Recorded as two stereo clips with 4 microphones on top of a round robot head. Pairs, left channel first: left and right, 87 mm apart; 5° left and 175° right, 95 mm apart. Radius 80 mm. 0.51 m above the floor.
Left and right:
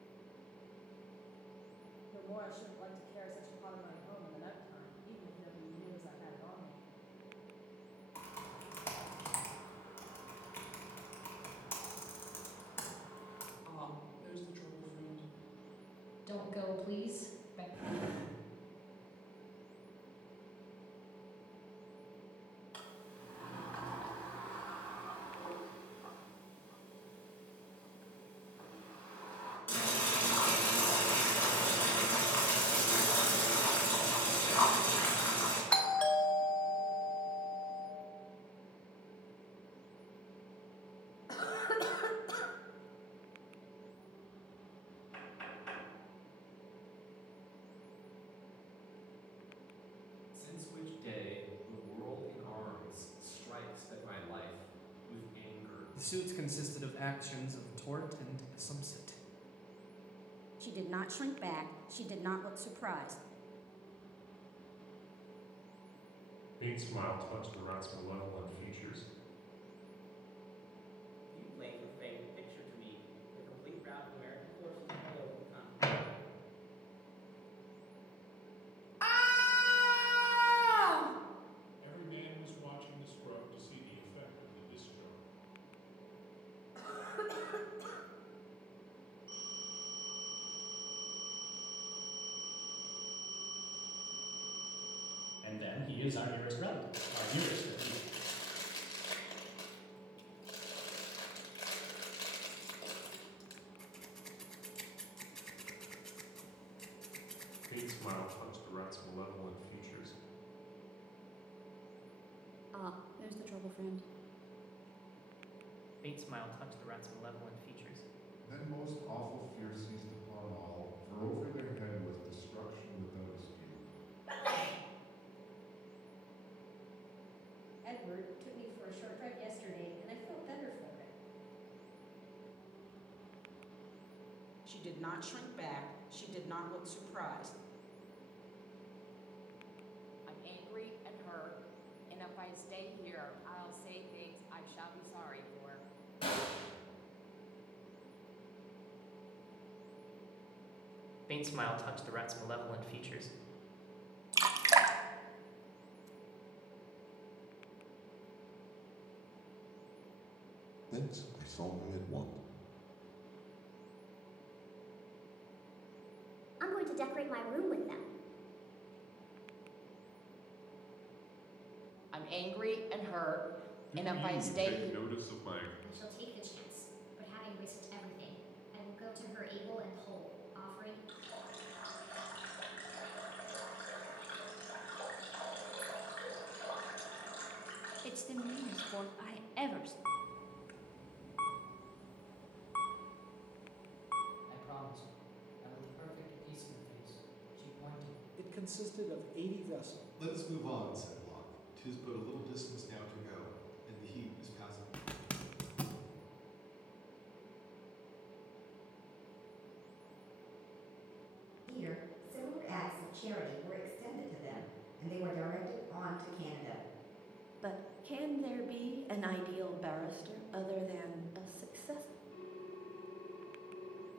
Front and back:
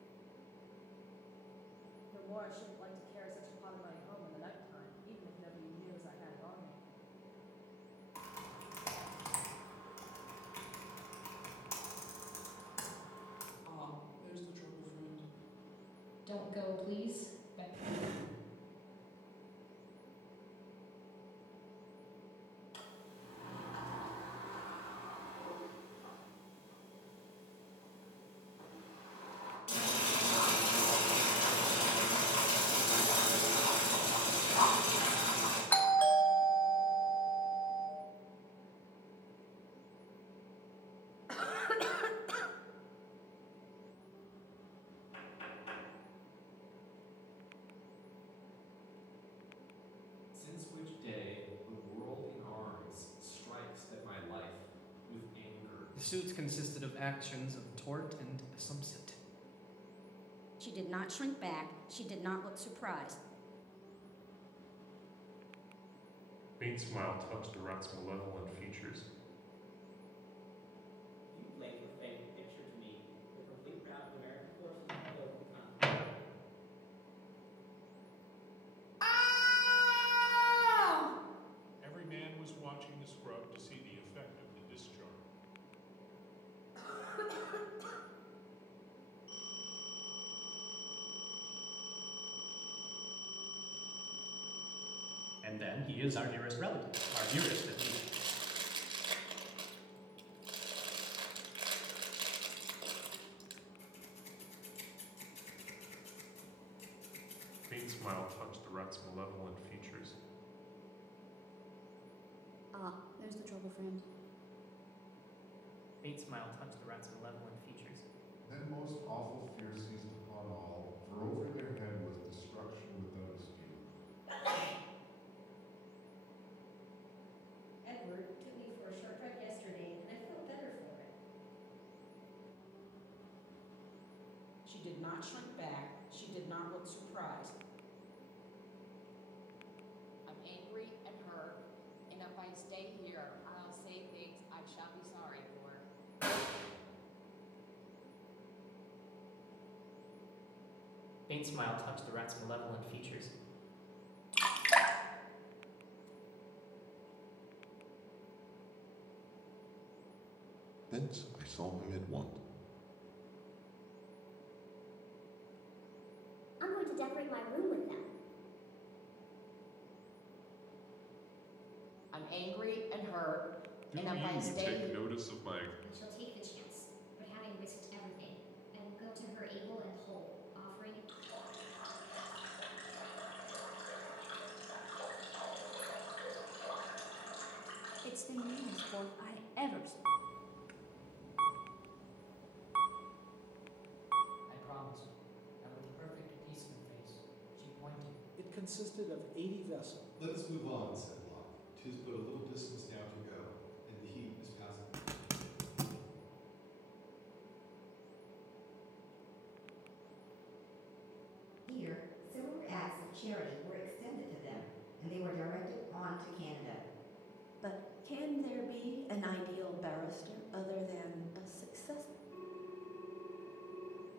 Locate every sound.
2.1 s a woman speaking: 50° left, 0.9 m
8.2 s typing on a keyboard: 45° left, 1.6 m
13.7 s a woman speaking: 15° left, 2.5 m
16.3 s a woman speaking: 30° left, 2.5 m
17.7 s a drawer: 170° right, 0.6 m
22.7 s a sliding door: 15° left, 2.5 m
29.7 s boiling: 20° left, 3.5 m
35.7 s a doorbell: 35° left, 1.2 m
41.3 s a cough: 80° left, 0.9 m
45.1 s knocking: 10° left, 3 m
50.3 s a man speaking: 20° left, 3.5 m
56.0 s a man speaking: 70° left, 0.9 m
60.6 s a woman speaking: 95° right, 0.7 m
66.6 s a man speaking: 105° left, 2.5 m
71.3 s a man speaking: 15° right, 4 m
74.9 s a microwave: 85° left, 0.9 m
79.0 s a scream: 35° left, 1.8 m
81.8 s a man speaking: 90° left, 2.0 m
86.8 s a cough: 45° left, 1.9 m
89.3 s a phone ringing: 30° left, 3.5 m
95.4 s a man speaking: 105° left, 1.8 m
96.9 s chewing: 145° left, 0.8 m
103.8 s scissors: 5° left, 1.0 m
107.7 s a man speaking: 110° left, 1.6 m
112.7 s a woman speaking: 145° right, 0.8 m
116.0 s a man speaking: 30° left, 1.2 m
118.4 s a man speaking: 35° left, 3 m
124.3 s a sneeze: 15° left, 3 m
127.8 s a woman speaking: 5° right, 3.5 m
134.7 s a woman speaking: 5° left, 1.6 m
140.3 s a woman speaking: 25° left, 1.1 m
146.2 s a gunshot: 75° left, 1.9 m
151.3 s a man speaking: 10° left, 1.7 m
154.3 s dripping: 70° right, 0.7 m
160.9 s a man speaking: 110° left, 0.9 m
166.6 s a woman speaking: 5° left, 1.5 m
172.1 s a woman speaking: 10° right, 1.1 m
173.9 s a man speaking: 105° left, 1.0 m
175.8 s a woman speaking: 20° right, 3 m
181.1 s a running tap: 25° left, 2.5 m
188.0 s a woman speaking: 20° left, 0.9 m
190.1 s a camera shutter: 125° left, 0.7 m
194.5 s a man speaking: 55° left, 3 m
198.4 s a man speaking: 130° right, 0.9 m
200.2 s a man speaking: 5° left, 3.5 m
204.9 s a zipper: 155° left, 0.6 m
211.7 s a woman speaking: 25° right, 2.5 m
217.6 s a woman speaking: 30° right, 1.2 m
222.3 s a ringtone: 65° left, 2 m